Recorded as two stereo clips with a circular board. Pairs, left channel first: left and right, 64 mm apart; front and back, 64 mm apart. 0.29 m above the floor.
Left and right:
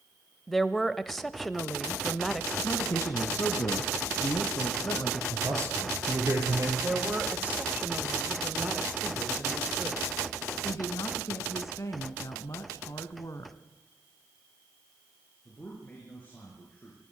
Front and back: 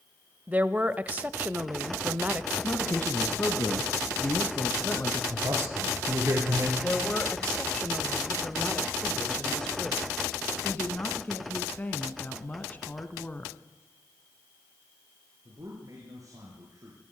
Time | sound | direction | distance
0.5 | a woman speaking | 175° left | 0.9 m
2.6 | a man speaking | 60° left | 2 m
5.3 | a man speaking | 130° right | 5 m
6.8 | a woman speaking | 60° right | 1.6 m
10.6 | a woman speaking | 65° left | 2.5 m
15.4 | a man speaking | 155° left | 5 m